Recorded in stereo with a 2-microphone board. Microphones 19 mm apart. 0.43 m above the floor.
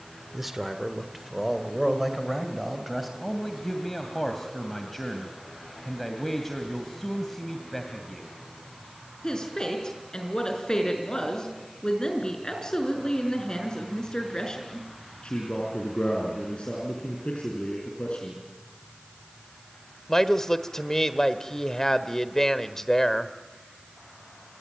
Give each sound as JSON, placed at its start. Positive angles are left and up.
{"t": 0.3, "sound": "a man speaking", "side_deg": -10, "distance_m": 1.6}
{"t": 3.2, "sound": "a man speaking", "side_deg": 15, "distance_m": 2.0}
{"t": 9.2, "sound": "a woman speaking", "side_deg": 40, "distance_m": 5.5}
{"t": 15.2, "sound": "a man speaking", "side_deg": 70, "distance_m": 5.0}
{"t": 20.1, "sound": "a woman speaking", "side_deg": 25, "distance_m": 1.3}